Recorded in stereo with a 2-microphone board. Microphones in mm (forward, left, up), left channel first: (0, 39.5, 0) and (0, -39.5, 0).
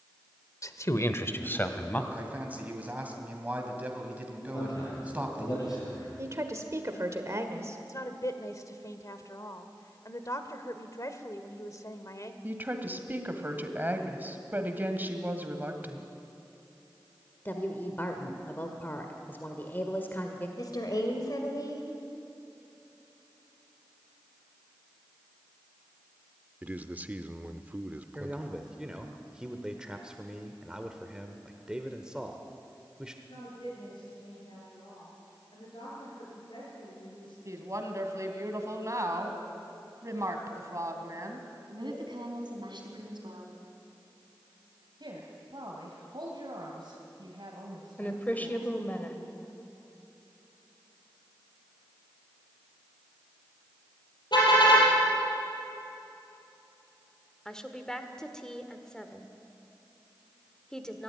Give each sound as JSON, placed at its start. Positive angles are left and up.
{"t": 0.6, "sound": "a man speaking", "side_deg": 45, "distance_m": 1.1}
{"t": 2.1, "sound": "a man speaking", "side_deg": -20, "distance_m": 2.5}
{"t": 4.5, "sound": "a man speaking", "side_deg": 45, "distance_m": 8.5}
{"t": 6.2, "sound": "a woman speaking", "side_deg": -40, "distance_m": 1.7}
{"t": 7.9, "sound": "a woman speaking", "side_deg": 45, "distance_m": 1.4}
{"t": 12.4, "sound": "a woman speaking", "side_deg": -25, "distance_m": 2.0}
{"t": 17.4, "sound": "a woman speaking", "side_deg": 25, "distance_m": 1.7}
{"t": 20.6, "sound": "a woman speaking", "side_deg": 55, "distance_m": 2.0}
{"t": 26.6, "sound": "a man speaking", "side_deg": -20, "distance_m": 0.9}
{"t": 28.1, "sound": "a man speaking", "side_deg": -10, "distance_m": 1.3}
{"t": 33.3, "sound": "a woman speaking", "side_deg": 80, "distance_m": 9.5}
{"t": 37.5, "sound": "a woman speaking", "side_deg": -40, "distance_m": 2.5}
{"t": 41.7, "sound": "a woman speaking", "side_deg": -75, "distance_m": 4.0}
{"t": 45.0, "sound": "a woman speaking", "side_deg": -70, "distance_m": 2.5}
{"t": 48.0, "sound": "a woman speaking", "side_deg": 20, "distance_m": 2.0}
{"t": 54.3, "sound": "a car horn", "side_deg": 65, "distance_m": 7.0}
{"t": 57.5, "sound": "a woman speaking", "side_deg": 10, "distance_m": 1.5}